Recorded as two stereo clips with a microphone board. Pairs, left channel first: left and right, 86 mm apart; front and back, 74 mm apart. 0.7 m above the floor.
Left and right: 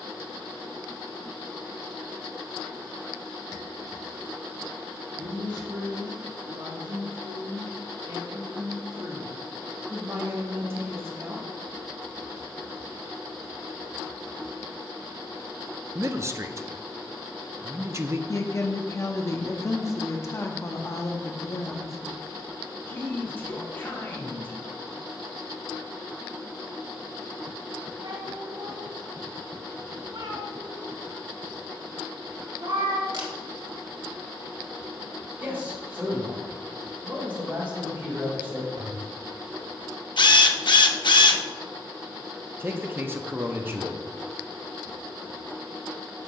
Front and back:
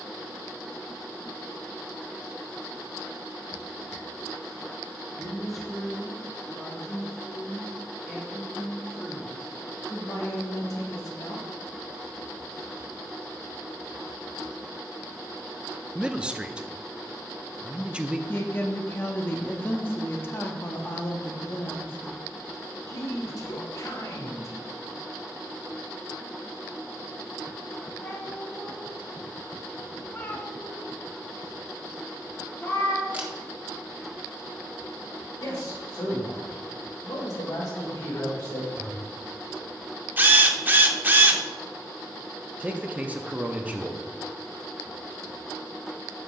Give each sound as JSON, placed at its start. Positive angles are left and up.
{"t": 5.2, "sound": "a woman speaking", "azimuth_deg": -90, "distance_m": 1.6}
{"t": 9.9, "sound": "a woman speaking", "azimuth_deg": -30, "distance_m": 1.3}
{"t": 15.9, "sound": "a man speaking", "azimuth_deg": -110, "distance_m": 0.6}
{"t": 18.3, "sound": "a woman speaking", "azimuth_deg": 50, "distance_m": 0.9}
{"t": 22.9, "sound": "a man speaking", "azimuth_deg": 30, "distance_m": 2.0}
{"t": 28.0, "sound": "a cat meowing", "azimuth_deg": -60, "distance_m": 1.7}
{"t": 33.1, "sound": "a camera shutter", "azimuth_deg": -115, "distance_m": 1.6}
{"t": 35.4, "sound": "a man speaking", "azimuth_deg": -20, "distance_m": 3.0}
{"t": 38.8, "sound": "a toilet flushing", "azimuth_deg": -115, "distance_m": 1.6}
{"t": 40.2, "sound": "a drill", "azimuth_deg": 120, "distance_m": 0.6}
{"t": 42.6, "sound": "a man speaking", "azimuth_deg": -130, "distance_m": 0.8}